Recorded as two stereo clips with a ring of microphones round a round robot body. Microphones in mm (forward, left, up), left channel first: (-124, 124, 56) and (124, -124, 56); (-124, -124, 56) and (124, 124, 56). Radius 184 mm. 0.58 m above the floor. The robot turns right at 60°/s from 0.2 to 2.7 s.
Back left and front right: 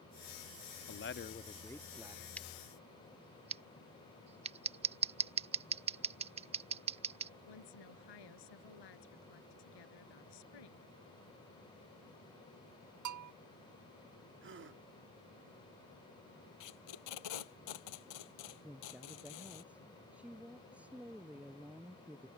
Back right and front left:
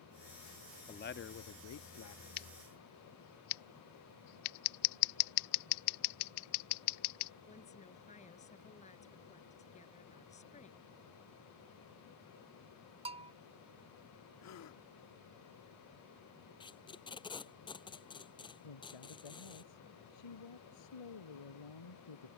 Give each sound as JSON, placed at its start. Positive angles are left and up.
{"t": 0.9, "sound": "a man speaking", "azimuth_deg": 165}
{"t": 2.4, "sound": "scissors", "azimuth_deg": -140}
{"t": 7.5, "sound": "a woman speaking", "azimuth_deg": 155}
{"t": 13.1, "sound": "a bell", "azimuth_deg": -25}
{"t": 14.4, "sound": "a gasp", "azimuth_deg": -100}
{"t": 16.6, "sound": "tape being pulled", "azimuth_deg": 145}
{"t": 18.6, "sound": "a woman speaking", "azimuth_deg": -130}